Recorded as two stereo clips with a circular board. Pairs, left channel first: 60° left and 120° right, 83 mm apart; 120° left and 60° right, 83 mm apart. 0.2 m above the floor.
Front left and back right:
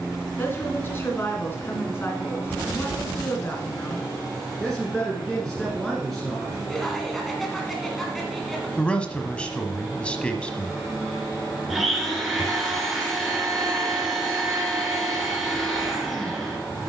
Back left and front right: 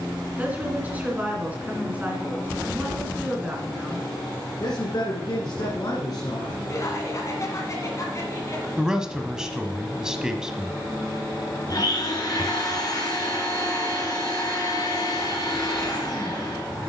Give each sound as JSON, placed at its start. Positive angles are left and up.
{"t": 0.4, "sound": "a woman speaking", "azimuth_deg": 5, "distance_m": 2.5}
{"t": 4.6, "sound": "a man speaking", "azimuth_deg": 145, "distance_m": 1.8}
{"t": 6.7, "sound": "laughter", "azimuth_deg": 150, "distance_m": 2.0}
{"t": 8.8, "sound": "a man speaking", "azimuth_deg": 10, "distance_m": 1.0}
{"t": 11.7, "sound": "a blender", "azimuth_deg": 155, "distance_m": 2.5}